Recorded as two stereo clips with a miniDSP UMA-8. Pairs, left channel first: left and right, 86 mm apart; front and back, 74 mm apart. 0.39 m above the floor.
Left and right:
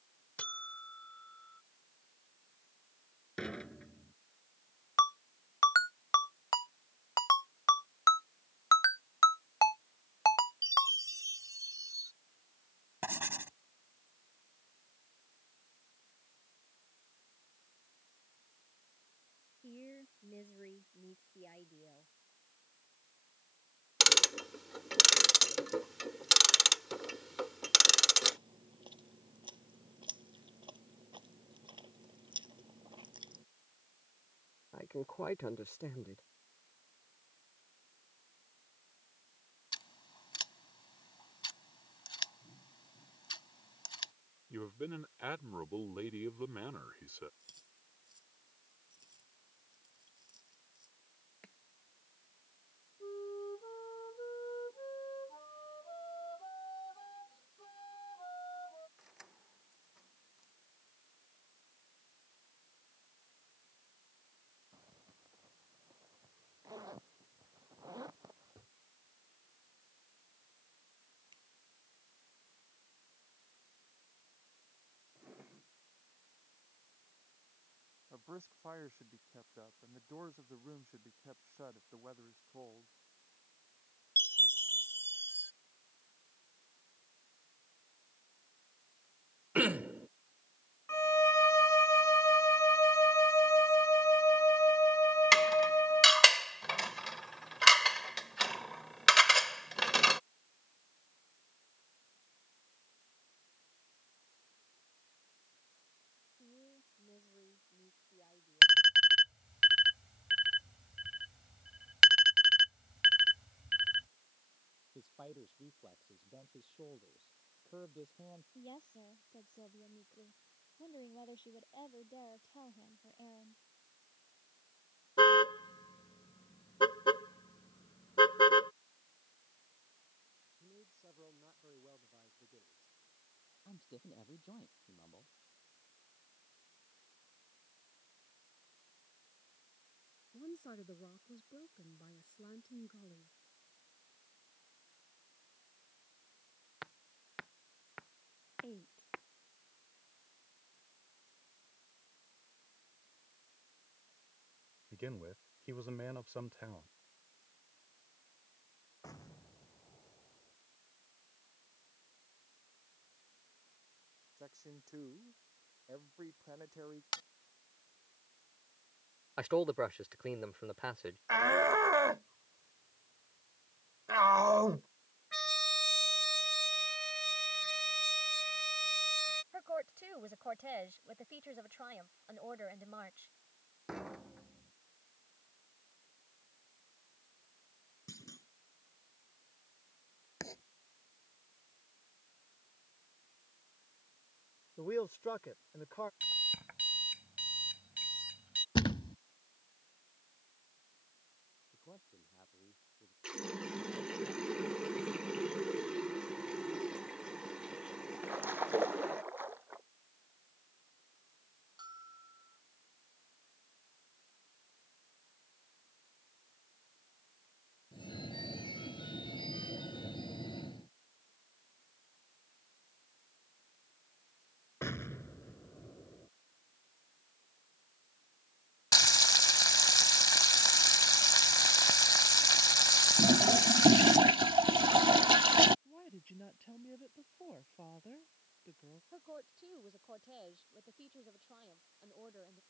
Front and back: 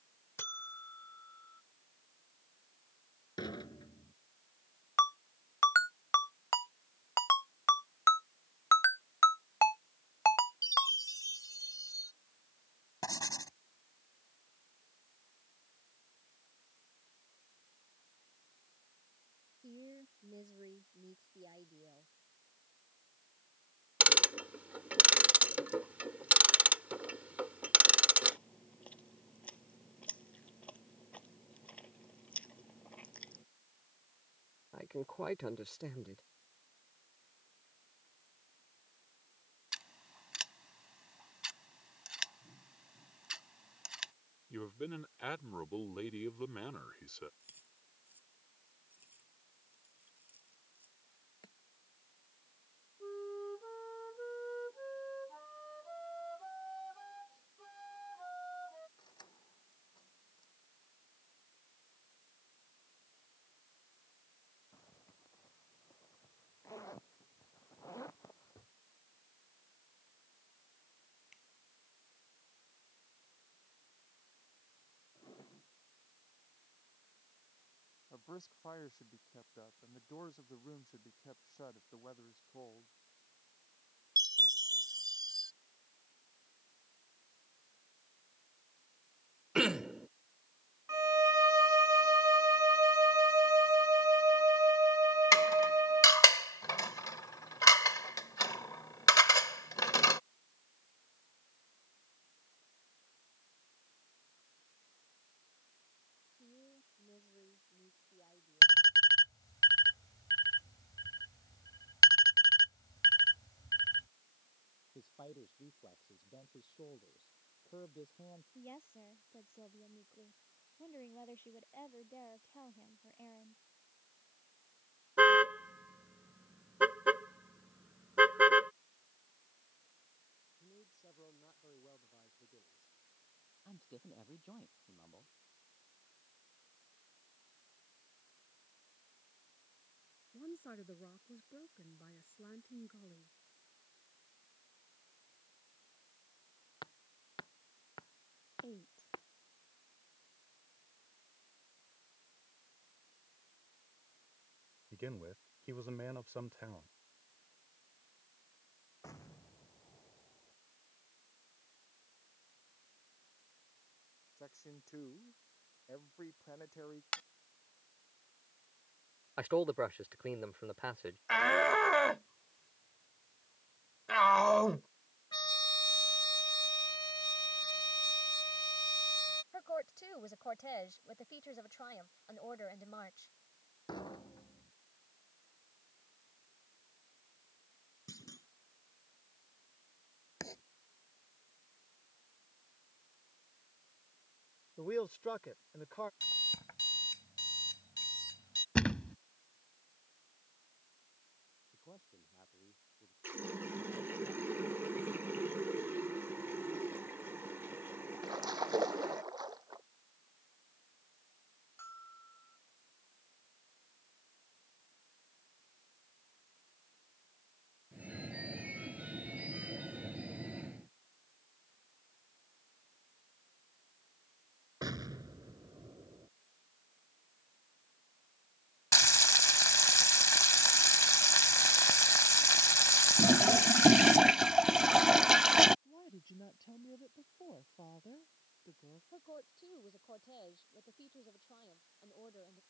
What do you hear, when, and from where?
0.4 s a buzzer: 30° left
3.4 s dishes clattering: 10° left
5.0 s a ringtone: 50° left
10.6 s a chime: 40° right
13.0 s writing: 30° right
19.6 s a woman speaking: 160° left
24.0 s ticking: straight behind
28.3 s chewing: 70° right
34.7 s a man speaking: 85° left
39.7 s scissors: 100° left
44.5 s a man speaking: 65° right
47.4 s keys jangling: 115° right
51.4 s chopping: 15° left
53.0 s a flute: 85° left
59.0 s keys jangling: 5° right
64.7 s a zipper: 45° right
71.3 s a finger snap: 90° right
75.2 s a drawer: 20° right
78.1 s a man speaking: 30° right
84.2 s a chime: 155° left
89.5 s throat clearing: 120° right
90.9 s a violin: 145° left
95.3 s dishes clattering: 5° left
106.4 s a woman speaking: 40° left
108.6 s an alarm: 10° right
115.0 s a man speaking: 5° right
118.5 s a woman speaking: 60° left
125.2 s a car horn: 110° left
130.6 s a man speaking: 35° right
133.7 s a man speaking: 75° left
140.3 s a woman speaking: 65° left
146.8 s hammering: straight ahead
148.6 s a woman speaking: 20° left
154.9 s a man speaking: 145° right
159.0 s an explosion: 45° left
164.4 s a man speaking: 45° right
167.1 s a ringtone: 70° left
169.4 s a man speaking: 150° right
171.3 s a shout: 80° right
175.3 s a trumpet: 5° left
179.5 s a woman speaking: 30° right
183.9 s dishes clattering: 5° right
188.1 s a clunk: 40° left
190.4 s writing: 40° left
194.8 s a man speaking: 55° left
196.2 s an alarm clock: 20° right
198.8 s a thud: 75° left
201.7 s a man speaking: 40° left
203.2 s a running tap: 160° right
208.2 s a splash: 155° right
211.8 s a bell: 55° right
217.9 s a phone ringing: 110° left
224.8 s an explosion: 150° left
228.9 s frying: 45° left
233.2 s a toilet flushing: 100° right
235.8 s a woman speaking: 15° left
239.1 s a woman speaking: 10° right